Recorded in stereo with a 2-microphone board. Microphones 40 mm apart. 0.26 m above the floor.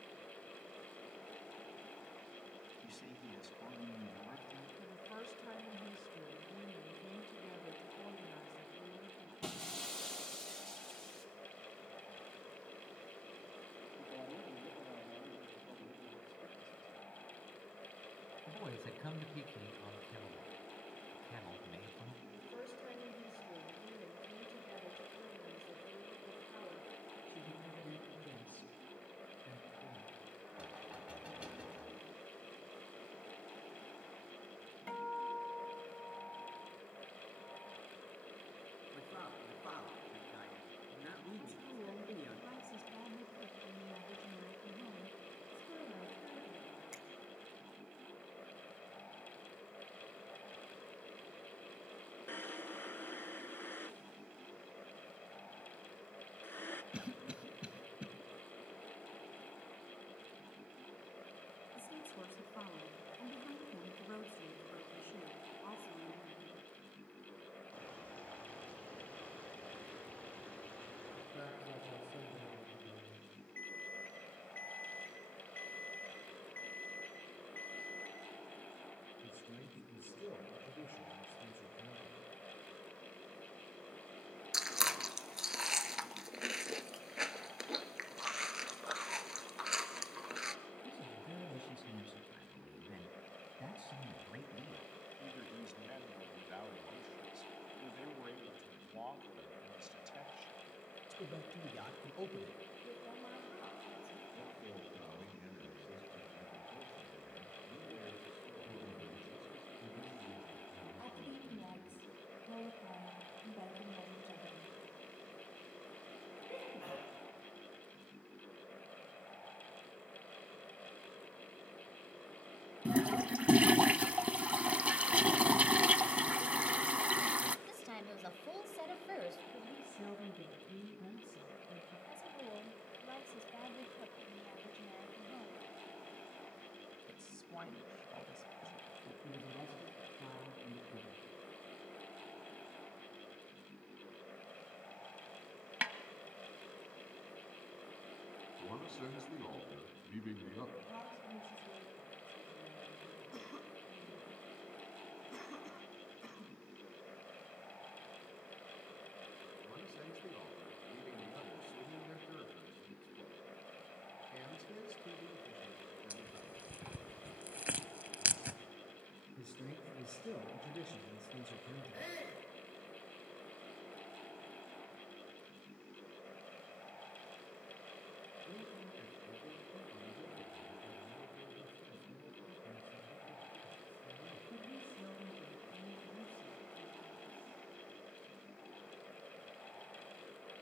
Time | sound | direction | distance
2.8 | a man speaking | 5° left (ahead or behind) | 2.0 m
4.8 | a woman speaking | 15° left (ahead or behind) | 1.6 m
9.4 | breaking glass | 20° left (ahead or behind) | 3.5 m
14.0 | a man speaking | 30° left (ahead or behind) | 5 m
18.5 | a man speaking | 30° left (ahead or behind) | 1.6 m
22.2 | a woman speaking | 5° right (ahead or behind) | 5 m
27.3 | a woman speaking | 45° left (ahead or behind) | 3.5 m
30.4 | knocking | 30° right (ahead or behind) | 1.7 m
34.9 | a guitar | 35° left (ahead or behind) | 0.7 m
38.9 | a man speaking | 55° left (ahead or behind) | 3 m
41.4 | a woman speaking | 25° right (ahead or behind) | 2.5 m
45.5 | a woman speaking | 70° left (ahead or behind) | 4.5 m
46.9 | a finger snap | 15° right (ahead or behind) | 2 m
52.3 | a drawer | 75° left (ahead or behind) | 0.7 m
56.9 | a cough | 30° right (ahead or behind) | 1.1 m
61.8 | a woman speaking | 65° left (ahead or behind) | 2.5 m
67.7 | boiling | 40° left (ahead or behind) | 7 m
71.3 | a man speaking | 80° left | 8 m
73.6 | an alarm | 50° left (ahead or behind) | 5 m
79.2 | a man speaking | 70° left (ahead or behind) | 5.5 m
84.5 | chewing | 15° right (ahead or behind) | 0.8 m
90.8 | a man speaking | 30° right (ahead or behind) | 2 m
95.2 | a man speaking | 20° right (ahead or behind) | 1.5 m
101.1 | a man speaking | centre (ahead or behind) | 1.3 m
102.8 | a man speaking | 80° left | 5.5 m
104.3 | a man speaking | 15° right (ahead or behind) | 5.5 m
108.7 | a man speaking | 30° right (ahead or behind) | 8 m
111.0 | a woman speaking | 70° left (ahead or behind) | 7.5 m
116.5 | a sneeze | 75° left (ahead or behind) | 5 m
122.8 | a toilet flushing | 40° right (ahead or behind) | 0.6 m
127.7 | a woman speaking | 5° right (ahead or behind) | 1.2 m
129.5 | a woman speaking | 35° left (ahead or behind) | 3 m
132.1 | a woman speaking | 30° left (ahead or behind) | 1.1 m
137.1 | a woman speaking | 20° left (ahead or behind) | 1.4 m
139.2 | a man speaking | 40° left (ahead or behind) | 2.5 m
145.8 | a snare drum | 45° right (ahead or behind) | 1.0 m
148.6 | a man speaking | 25° left (ahead or behind) | 2 m
150.8 | a woman speaking | 40° left (ahead or behind) | 7 m
153.3 | a cough | 10° left (ahead or behind) | 1.9 m
159.6 | a man speaking | 25° left (ahead or behind) | 2.5 m
166.1 | tearing paper | 45° right (ahead or behind) | 0.5 m
169.4 | a man speaking | 20° left (ahead or behind) | 3.5 m
171.9 | a shout | 45° left (ahead or behind) | 3.5 m
178.5 | a man speaking | 55° left (ahead or behind) | 4 m
184.5 | a woman speaking | 40° left (ahead or behind) | 2.5 m